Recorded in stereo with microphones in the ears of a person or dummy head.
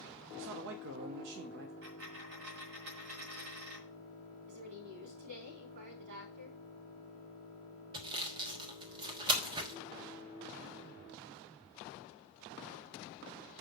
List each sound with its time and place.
0.3 s a man speaking: 60° right (ahead or behind), 0.8 m
1.8 s a dropped coin: 55° right (ahead or behind), 1.6 m
4.5 s a woman speaking: 55° right (ahead or behind), 3 m
7.9 s sawing: 20° right (ahead or behind), 1.3 m